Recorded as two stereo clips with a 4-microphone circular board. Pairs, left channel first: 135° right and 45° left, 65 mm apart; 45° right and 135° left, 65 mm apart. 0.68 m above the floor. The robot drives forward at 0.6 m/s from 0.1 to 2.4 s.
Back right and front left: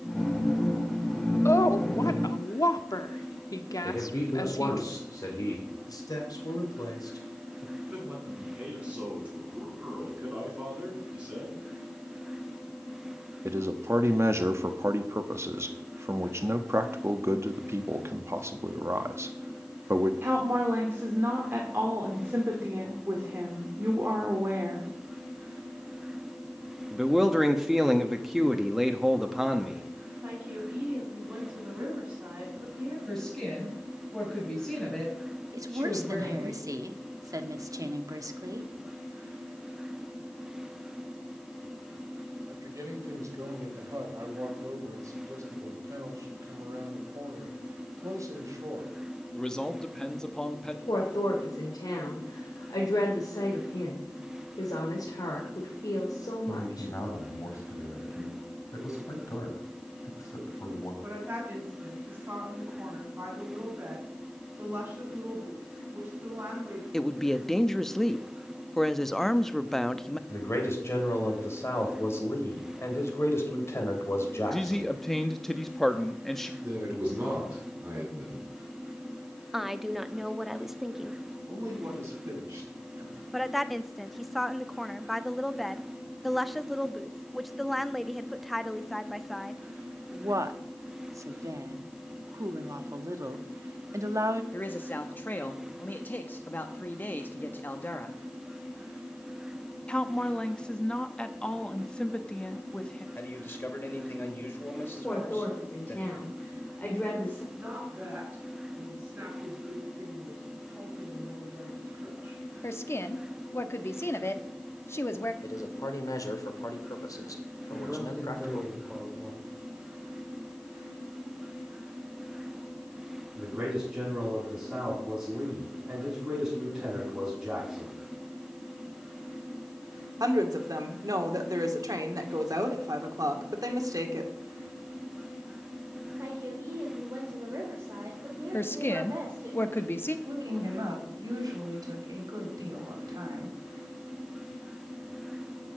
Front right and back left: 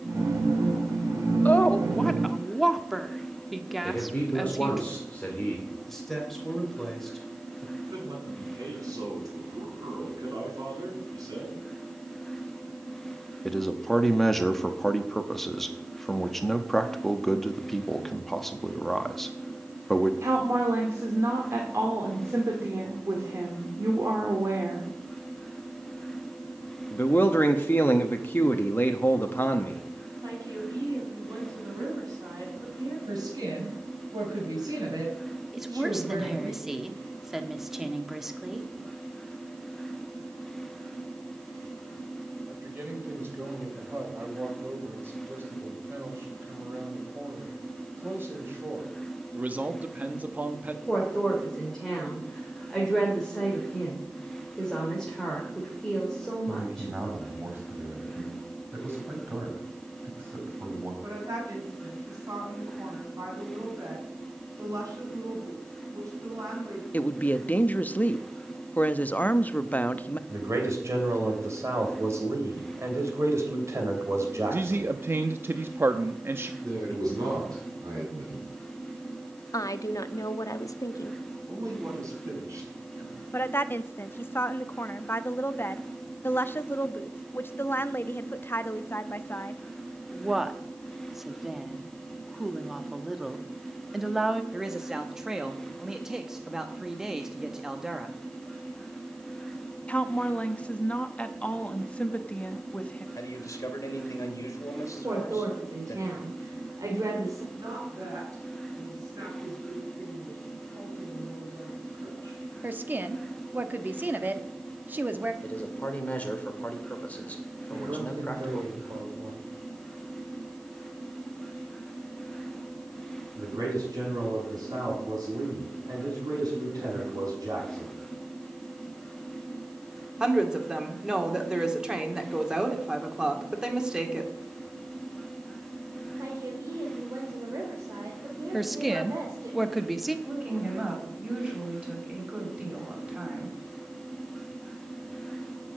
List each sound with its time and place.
1.4 s a woman speaking: 100° right, 0.8 m; by 4.8 s 135° right, 1.1 m
3.8 s a man speaking: 115° right, 2.5 m
5.9 s a man speaking: 130° right, 3 m
7.8 s a man speaking: 115° left, 6.5 m
13.4 s a man speaking: 40° left, 0.8 m
20.2 s a woman speaking: 95° left, 2.0 m
26.9 s a man speaking: 40° right, 0.8 m
30.2 s a woman speaking: 115° left, 7 m
33.1 s a woman speaking: 135° left, 4 m
35.5 s a woman speaking: 50° left, 1.3 m
42.5 s a man speaking: 85° left, 3.5 m
49.3 s a man speaking: 155° left, 1.0 m
50.9 s a woman speaking: 130° right, 2.5 m
56.5 s a man speaking: 170° right, 5 m
61.0 s a woman speaking: 105° left, 5.5 m
66.9 s a woman speaking: 60° right, 0.6 m
70.3 s a man speaking: 175° left, 3 m
74.5 s a man speaking: 145° left, 0.6 m
76.6 s a man speaking: 115° left, 6 m
79.5 s a woman speaking: 40° right, 0.8 m
81.5 s a man speaking: 95° left, 6 m
83.3 s a woman speaking: 45° right, 0.6 m
90.1 s a woman speaking: 50° left, 0.9 m
94.5 s a man speaking: 150° right, 0.9 m
99.9 s a woman speaking: 85° right, 0.9 m
103.2 s a man speaking: 80° right, 2.5 m
105.0 s a woman speaking: 160° left, 2.5 m
107.5 s a woman speaking: 110° left, 7 m
112.6 s a woman speaking: 170° right, 1.0 m
115.4 s a man speaking: 110° right, 2 m
117.7 s a man speaking: 130° left, 3 m
123.4 s a man speaking: 120° left, 5.5 m
130.2 s a woman speaking: 60° left, 1.9 m
136.2 s a woman speaking: 95° left, 2.5 m
138.5 s a woman speaking: 140° right, 1.0 m
140.2 s a woman speaking: 65° left, 4.5 m